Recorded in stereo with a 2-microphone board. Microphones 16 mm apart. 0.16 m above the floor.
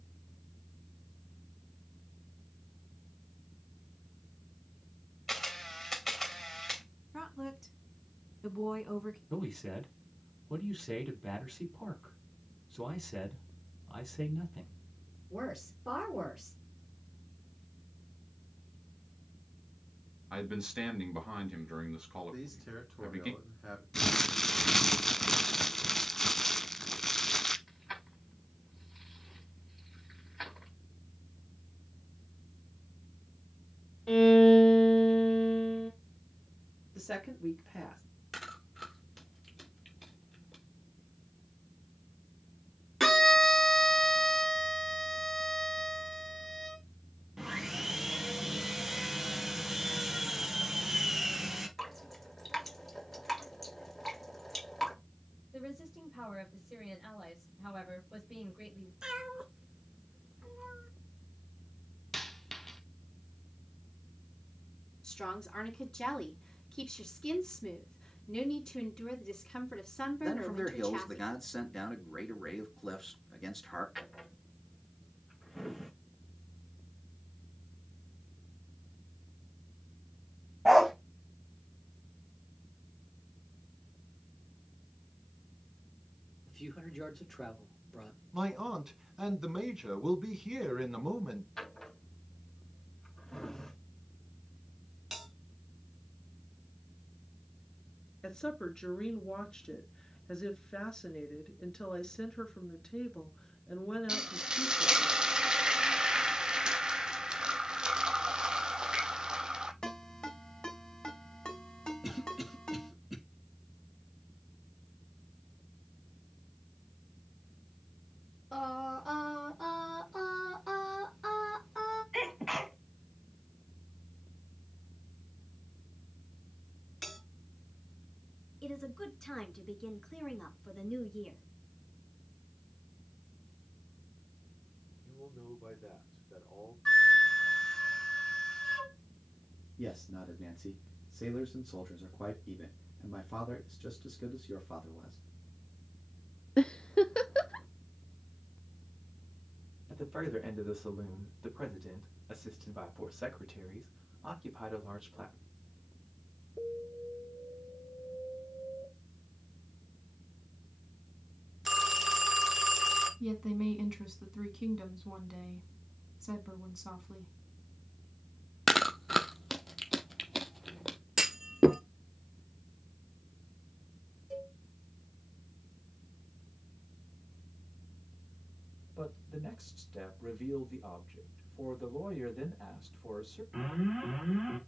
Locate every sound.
5.3 s a camera shutter: 20° left (ahead or behind), 2.5 m
7.1 s a woman speaking: centre (ahead or behind), 1.5 m
9.3 s a man speaking: 10° left (ahead or behind), 4.5 m
15.3 s a woman speaking: 30° right (ahead or behind), 4 m
20.3 s a man speaking: 50° right (ahead or behind), 2.5 m
22.3 s a man speaking: 20° right (ahead or behind), 2 m
23.9 s crumpling: 30° left (ahead or behind), 0.6 m
27.7 s keys jangling: centre (ahead or behind), 6 m
34.1 s a violin: 45° left (ahead or behind), 1.6 m
37.0 s a woman speaking: 30° right (ahead or behind), 3 m
38.3 s chewing: centre (ahead or behind), 5 m
43.0 s a violin: 10° left (ahead or behind), 1.0 m
47.4 s sawing: 20° right (ahead or behind), 2.5 m
51.8 s dripping: 5° left (ahead or behind), 3 m
55.5 s a woman speaking: 30° right (ahead or behind), 5.5 m
59.0 s a cat meowing: 50° right (ahead or behind), 1.2 m
62.1 s a dropped coin: 20° left (ahead or behind), 1.5 m
65.0 s a woman speaking: 45° left (ahead or behind), 3 m
70.2 s a man speaking: 20° left (ahead or behind), 3 m
74.0 s a drawer: 10° right (ahead or behind), 5 m
80.7 s a dog barking: 20° right (ahead or behind), 3 m
86.5 s a man speaking: 15° left (ahead or behind), 3.5 m
88.3 s a man speaking: 20° right (ahead or behind), 1.2 m
91.6 s a drawer: 35° left (ahead or behind), 2.5 m
95.1 s a bell: 25° right (ahead or behind), 3.5 m
98.2 s a woman speaking: 60° left (ahead or behind), 2.5 m
104.1 s frying: 65° right (ahead or behind), 0.9 m
109.8 s a ringtone: 60° left (ahead or behind), 3.5 m
112.0 s a cough: 15° right (ahead or behind), 6 m
118.5 s singing: 15° right (ahead or behind), 5.5 m
122.1 s a sneeze: 5° left (ahead or behind), 1.2 m
127.0 s a bell: 5° left (ahead or behind), 5.5 m
128.6 s a woman speaking: 35° left (ahead or behind), 2 m
135.0 s a man speaking: centre (ahead or behind), 5.5 m
136.8 s a flute: 50° left (ahead or behind), 1.3 m
139.8 s a man speaking: 5° right (ahead or behind), 2.5 m
146.6 s a giggle: 80° left, 0.5 m
149.9 s a man speaking: 35° right (ahead or behind), 4.5 m
156.6 s an alarm: 15° left (ahead or behind), 2.5 m
161.7 s a phone ringing: 10° right (ahead or behind), 1.3 m
163.2 s a woman speaking: 15° right (ahead or behind), 1.7 m
168.7 s chewing: 10° left (ahead or behind), 0.9 m
171.2 s a clunk: 35° right (ahead or behind), 0.5 m
174.3 s a cowbell: 40° right (ahead or behind), 3.5 m
179.0 s a man speaking: 10° right (ahead or behind), 5.5 m
183.5 s an alarm: 30° right (ahead or behind), 3.5 m